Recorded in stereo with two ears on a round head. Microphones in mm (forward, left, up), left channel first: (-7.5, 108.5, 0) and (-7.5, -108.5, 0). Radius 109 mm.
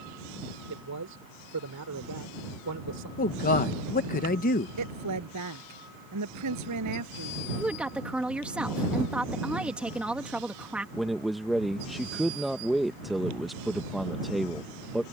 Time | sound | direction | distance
0.7 | a man speaking | 80° right | ?
3.2 | a man speaking | 35° left (ahead or behind) | ?
4.8 | a woman speaking | 85° right | ?
7.6 | a woman speaking | 5° right (ahead or behind) | ?
11.0 | a man speaking | centre (ahead or behind) | ?